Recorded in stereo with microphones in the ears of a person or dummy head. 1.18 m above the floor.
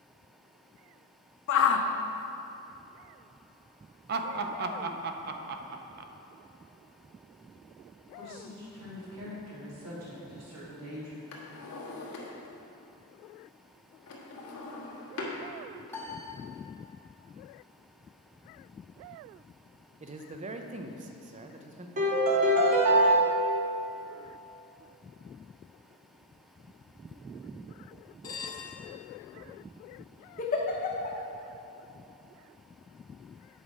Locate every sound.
1.5 s a shout: 60° left (ahead or behind), 0.6 m
4.1 s laughter: 50° right (ahead or behind), 0.7 m
8.1 s a woman speaking: 80° right, 2.5 m
11.3 s a drawer: 75° left (ahead or behind), 1.5 m
15.9 s a piano: 15° left (ahead or behind), 1.1 m
20.0 s a man speaking: 30° right (ahead or behind), 0.5 m
22.0 s a piano: 40° right (ahead or behind), 1.1 m
28.2 s a bell: 20° left (ahead or behind), 0.6 m
30.4 s a giggle: 35° left (ahead or behind), 0.9 m